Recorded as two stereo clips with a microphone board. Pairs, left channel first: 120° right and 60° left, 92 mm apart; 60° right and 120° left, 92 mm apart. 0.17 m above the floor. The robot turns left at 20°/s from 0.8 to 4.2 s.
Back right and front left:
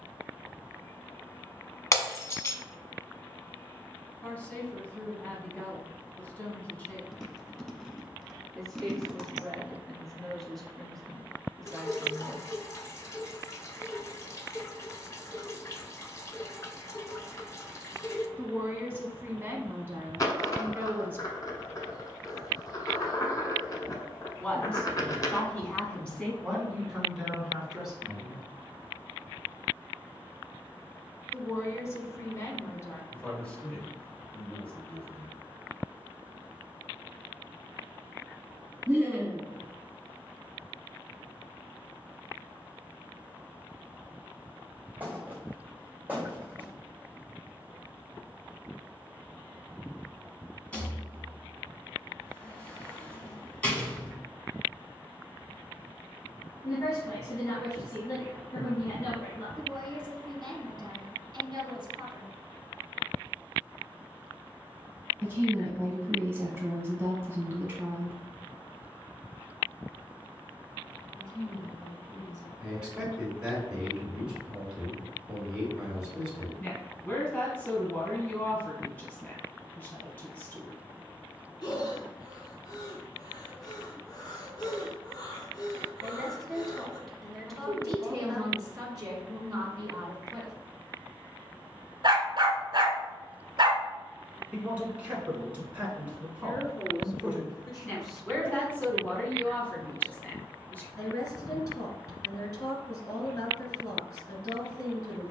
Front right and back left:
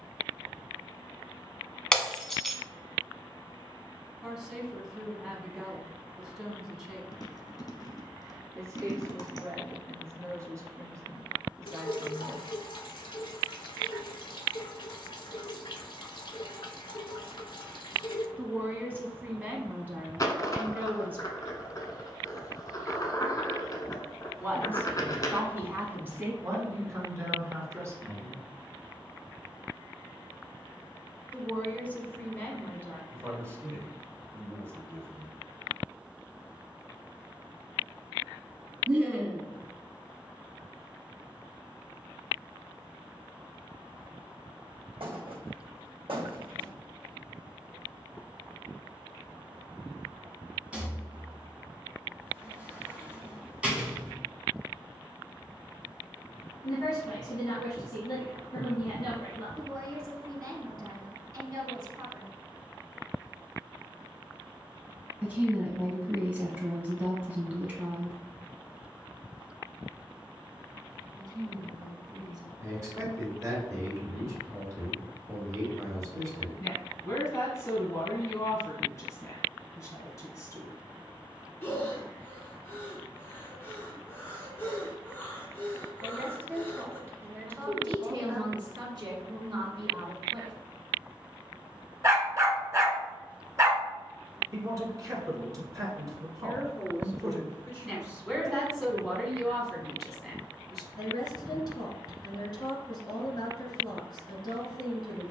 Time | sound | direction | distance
1.9 | breaking glass | 135° right | 0.6 m
4.2 | a woman speaking | 165° right | 1.0 m
7.1 | chewing | 40° right | 0.8 m
8.6 | a woman speaking | 155° left | 1.5 m
11.7 | dripping | 65° right | 0.5 m
18.4 | a woman speaking | 85° left | 1.0 m
20.2 | a dropped coin | 90° right | 0.8 m
24.4 | a woman speaking | 170° left | 1.3 m
26.4 | a man speaking | 135° left | 1.7 m
31.3 | a woman speaking | 110° right | 1.1 m
33.1 | a man speaking | 170° left | 1.7 m
38.9 | laughter | 85° left | 1.2 m
45.0 | a thud | 130° left | 2.0 m
50.7 | a rattle | straight behind | 1.3 m
56.6 | a woman speaking | 80° right | 2.0 m
59.6 | a woman speaking | 85° left | 1.8 m
65.2 | a woman speaking | 80° left | 1.4 m
71.2 | a woman speaking | 100° left | 1.8 m
72.6 | a man speaking | 130° left | 2.0 m
76.6 | a woman speaking | 65° right | 1.3 m
81.6 | breathing | 120° right | 1.2 m
86.0 | a woman speaking | 155° left | 1.2 m
87.5 | a woman speaking | 115° left | 1.8 m
92.0 | a dog barking | 70° left | 0.7 m
94.5 | a man speaking | 125° left | 1.5 m
96.4 | a woman speaking | 110° right | 1.6 m
97.8 | a woman speaking | 150° right | 1.5 m
101.0 | a woman speaking | 85° right | 1.9 m